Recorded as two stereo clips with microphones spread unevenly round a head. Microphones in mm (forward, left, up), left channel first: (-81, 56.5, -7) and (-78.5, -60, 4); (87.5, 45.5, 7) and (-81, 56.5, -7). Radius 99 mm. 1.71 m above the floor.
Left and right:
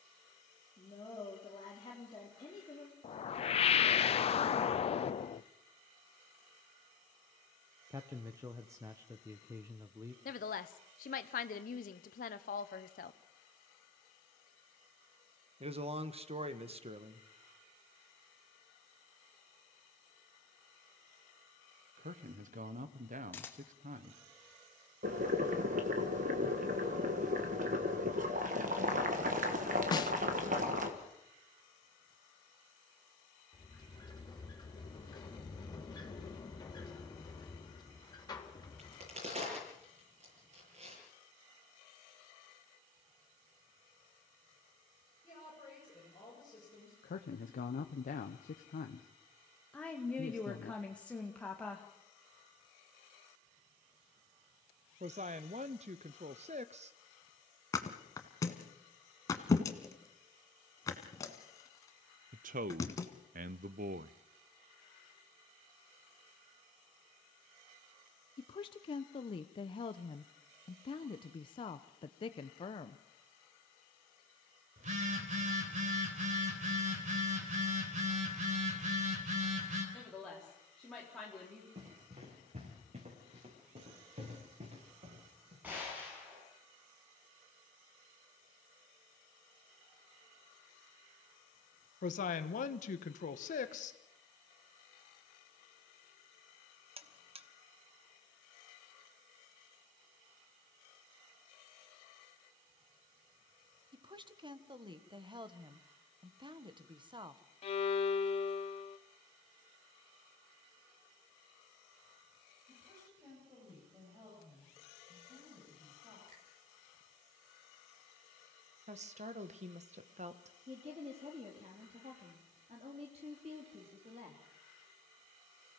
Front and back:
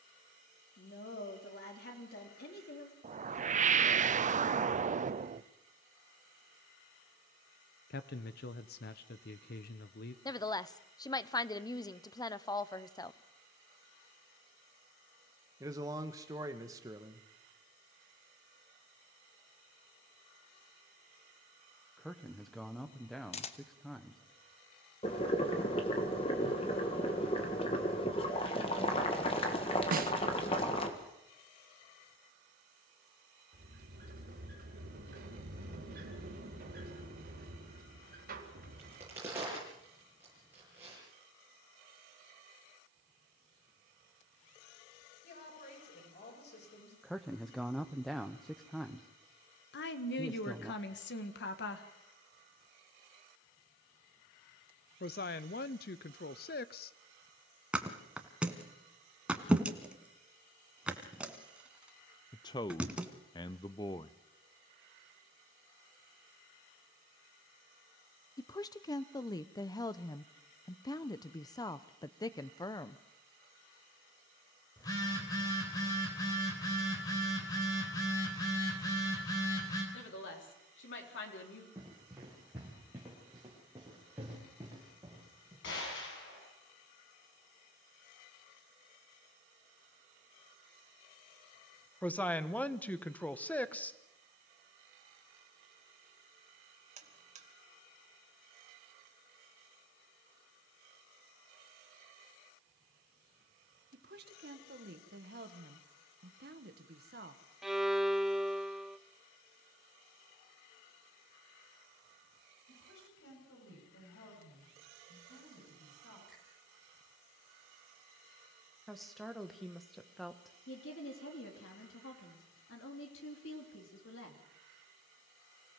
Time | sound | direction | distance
0.8 | a woman speaking | 20° left | 4 m
3.0 | a whoosh | 130° left | 0.7 m
7.9 | a man speaking | 20° right | 0.8 m
10.2 | a woman speaking | 65° left | 0.9 m
15.6 | a man speaking | 110° right | 1.2 m
22.0 | a man speaking | 90° right | 1.2 m
23.3 | a camera shutter | 15° left | 1.2 m
25.0 | boiling | 70° right | 1.7 m
29.9 | a snare drum | 145° left | 0.9 m
33.5 | a sliding door | 150° left | 3.5 m
38.8 | a crack | 105° right | 8 m
45.2 | a woman speaking | 20° left | 8.5 m
47.0 | a man speaking | 85° left | 0.9 m
49.7 | a woman speaking | 5° left | 1.7 m
55.0 | a woman speaking | 45° right | 0.5 m
57.7 | a thud | 90° left | 1.7 m
62.3 | a man speaking | 75° right | 0.5 m
68.4 | a woman speaking | 50° left | 0.6 m
74.8 | a phone buzzing | 75° right | 3.5 m
79.9 | a woman speaking | 5° left | 4.5 m
81.8 | running footsteps | 105° right | 5.5 m
85.6 | a gunshot | 5° right | 8.5 m
92.0 | a woman speaking | 75° left | 1.2 m
97.0 | a buzzer | 125° right | 1.6 m
103.9 | a woman speaking | 135° right | 1.5 m
107.6 | a violin | 85° left | 0.5 m
112.7 | a woman speaking | 15° right | 7.5 m
116.3 | a finger snap | 95° right | 6 m
118.9 | a woman speaking | 90° right | 1.2 m
120.7 | a woman speaking | 30° right | 3 m